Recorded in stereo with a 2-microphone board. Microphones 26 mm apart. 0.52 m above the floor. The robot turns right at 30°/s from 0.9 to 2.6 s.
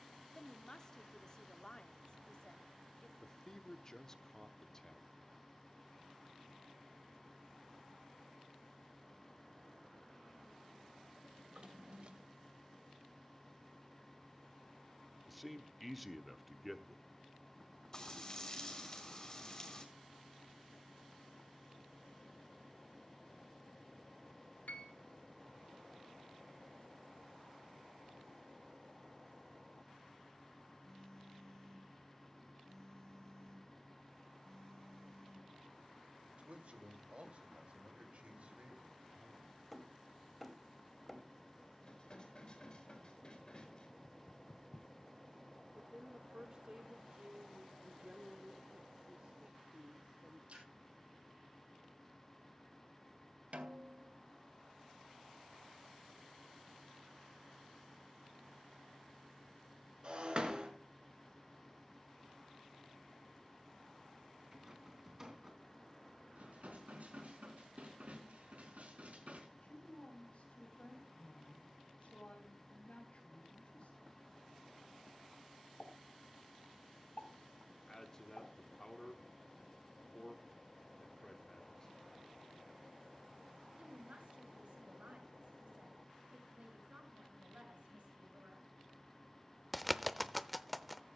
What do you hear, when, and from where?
0.3 s a woman speaking: 45° left, 0.8 m; by 3.1 s 95° left, 0.8 m
3.2 s a man speaking: 25° left (ahead or behind), 0.8 m
11.4 s a drawer: 45° right (ahead or behind), 0.9 m
15.3 s a man speaking: centre (ahead or behind), 0.9 m
17.9 s frying: 25° left (ahead or behind), 3 m
24.7 s a piano: 80° left, 1.8 m
30.8 s a phone buzzing: 20° left (ahead or behind), 4 m
36.4 s a man speaking: 55° right (ahead or behind), 2.5 m
39.7 s hammering: centre (ahead or behind), 2.5 m
41.8 s dishes clattering: 35° left (ahead or behind), 4.5 m
44.0 s knocking: 25° left (ahead or behind), 0.8 m
45.8 s a woman speaking: 45° right (ahead or behind), 1.0 m
50.5 s a splash: 60° right (ahead or behind), 5.5 m
53.5 s a snare drum: 65° right (ahead or behind), 2 m
60.0 s breaking glass: 40° right (ahead or behind), 3.5 m
64.5 s a rattle: 20° right (ahead or behind), 3 m
66.4 s dishes clattering: 75° right (ahead or behind), 4 m
69.6 s a woman speaking: 70° left (ahead or behind), 4 m
75.8 s a pop: 75° left (ahead or behind), 4 m
77.9 s a man speaking: 25° left (ahead or behind), 1.2 m
83.8 s a woman speaking: 65° right (ahead or behind), 7 m
89.7 s a bird: centre (ahead or behind), 0.6 m